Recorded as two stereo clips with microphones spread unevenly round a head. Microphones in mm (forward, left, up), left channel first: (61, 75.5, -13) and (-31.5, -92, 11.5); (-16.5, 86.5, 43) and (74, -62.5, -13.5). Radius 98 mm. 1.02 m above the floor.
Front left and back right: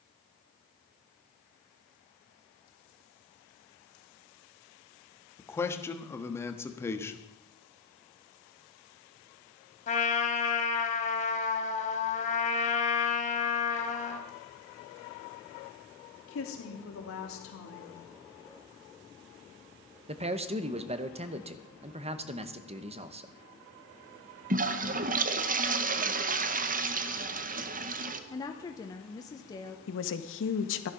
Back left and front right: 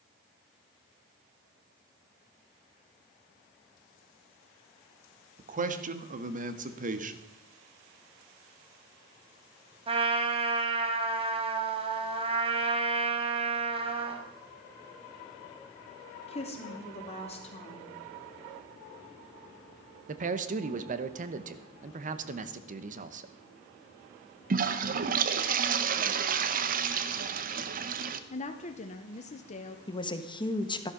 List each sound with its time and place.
5.4 s a man speaking: 15° right, 1.3 m
9.9 s a trumpet: 5° left, 1.8 m
16.3 s a woman speaking: 60° left, 2.5 m
20.1 s a man speaking: 60° right, 0.9 m
24.5 s a toilet flushing: 70° right, 0.8 m
28.3 s a woman speaking: 80° left, 0.8 m
29.9 s a woman speaking: 50° left, 1.1 m